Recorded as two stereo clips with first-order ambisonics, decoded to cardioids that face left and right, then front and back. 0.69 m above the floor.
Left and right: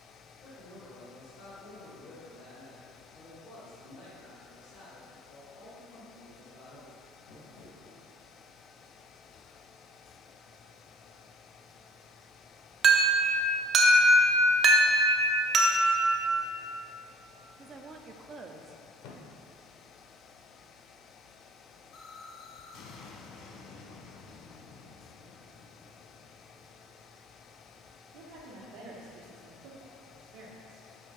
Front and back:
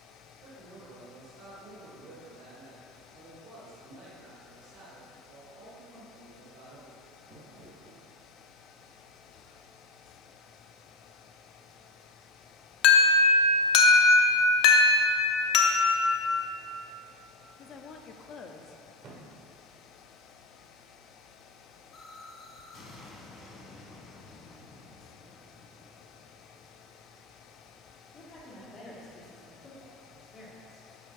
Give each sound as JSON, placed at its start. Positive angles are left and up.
{"t": 0.4, "sound": "a man speaking", "azimuth_deg": 140, "distance_m": 2.0}
{"t": 7.3, "sound": "crumpling", "azimuth_deg": 105, "distance_m": 1.9}
{"t": 12.8, "sound": "an alarm", "azimuth_deg": -30, "distance_m": 0.7}
{"t": 17.6, "sound": "a woman speaking", "azimuth_deg": -35, "distance_m": 0.6}
{"t": 19.0, "sound": "a thud", "azimuth_deg": 120, "distance_m": 1.0}
{"t": 21.9, "sound": "an explosion", "azimuth_deg": 50, "distance_m": 0.8}
{"t": 28.1, "sound": "a woman speaking", "azimuth_deg": -65, "distance_m": 1.7}